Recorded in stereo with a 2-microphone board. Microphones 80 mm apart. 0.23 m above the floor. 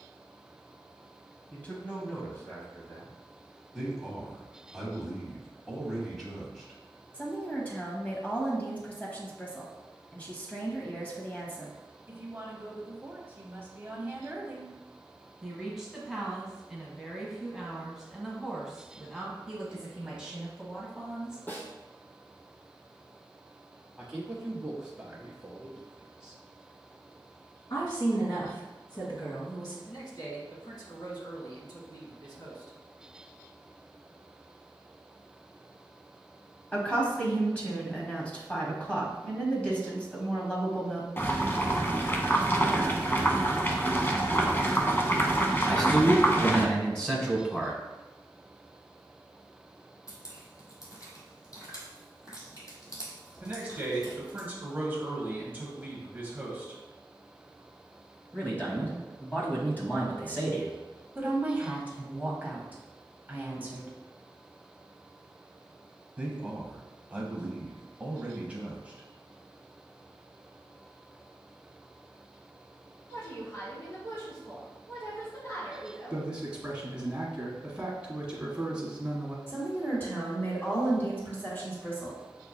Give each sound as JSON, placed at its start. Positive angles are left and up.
{"t": 1.5, "sound": "a man speaking", "side_deg": 15, "distance_m": 1.2}
{"t": 3.7, "sound": "a man speaking", "side_deg": 0, "distance_m": 1.5}
{"t": 7.1, "sound": "a woman speaking", "side_deg": 20, "distance_m": 1.1}
{"t": 12.1, "sound": "a woman speaking", "side_deg": -25, "distance_m": 1.0}
{"t": 15.4, "sound": "a woman speaking", "side_deg": 5, "distance_m": 1.5}
{"t": 19.5, "sound": "a woman speaking", "side_deg": -10, "distance_m": 1.5}
{"t": 21.5, "sound": "a snare drum", "side_deg": 20, "distance_m": 1.3}
{"t": 24.0, "sound": "a man speaking", "side_deg": -10, "distance_m": 1.0}
{"t": 27.7, "sound": "a woman speaking", "side_deg": 60, "distance_m": 2.0}
{"t": 29.9, "sound": "a man speaking", "side_deg": 55, "distance_m": 1.7}
{"t": 36.7, "sound": "a woman speaking", "side_deg": 15, "distance_m": 1.2}
{"t": 41.2, "sound": "boiling", "side_deg": 25, "distance_m": 0.6}
{"t": 45.7, "sound": "a man speaking", "side_deg": 10, "distance_m": 1.2}
{"t": 50.1, "sound": "dripping", "side_deg": 45, "distance_m": 1.5}
{"t": 53.4, "sound": "a man speaking", "side_deg": -20, "distance_m": 1.1}
{"t": 58.3, "sound": "a man speaking", "side_deg": 20, "distance_m": 1.1}
{"t": 61.1, "sound": "a woman speaking", "side_deg": -20, "distance_m": 0.9}
{"t": 66.2, "sound": "a man speaking", "side_deg": -15, "distance_m": 1.1}
{"t": 73.1, "sound": "a woman speaking", "side_deg": 40, "distance_m": 1.3}
{"t": 76.1, "sound": "a man speaking", "side_deg": -10, "distance_m": 1.7}
{"t": 79.5, "sound": "a woman speaking", "side_deg": 25, "distance_m": 2.0}